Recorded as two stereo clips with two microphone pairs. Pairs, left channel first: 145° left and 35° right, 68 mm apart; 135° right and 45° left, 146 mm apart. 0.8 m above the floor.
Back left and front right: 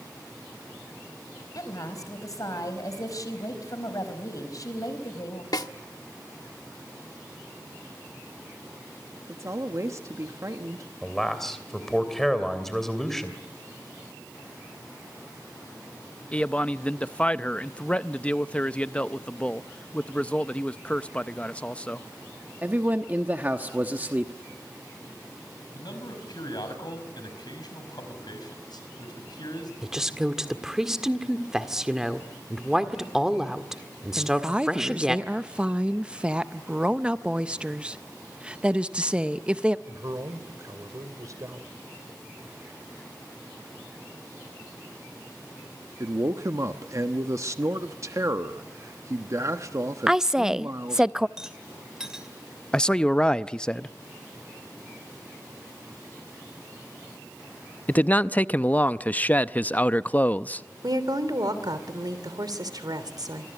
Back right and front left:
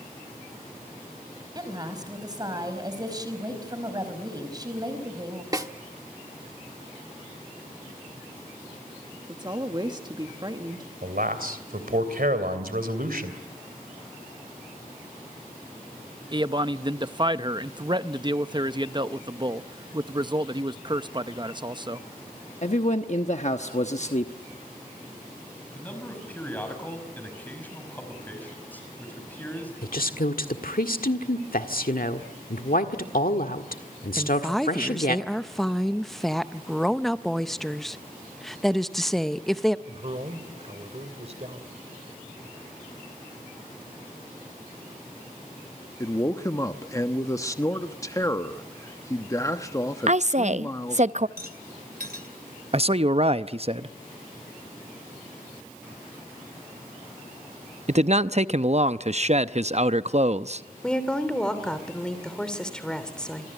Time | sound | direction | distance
1.6 | a woman speaking | 110° left | 4.5 m
5.5 | a snare drum | 115° left | 1.0 m
9.3 | a woman speaking | 10° right | 1.6 m
11.0 | a man speaking | 60° left | 3 m
16.3 | a man speaking | 80° left | 0.6 m
22.6 | a man speaking | 100° right | 1.0 m
25.7 | a man speaking | 150° left | 6 m
29.8 | a woman speaking | 120° right | 1.7 m
34.2 | a woman speaking | 60° right | 0.6 m
39.9 | a man speaking | straight ahead | 2.5 m
46.0 | a man speaking | 70° right | 1.1 m
50.1 | a woman speaking | 40° left | 0.5 m
51.4 | a rattle | 45° left | 2 m
52.7 | a man speaking | 65° left | 0.6 m
57.9 | a man speaking | 75° left | 0.6 m
60.8 | a woman speaking | 50° right | 3 m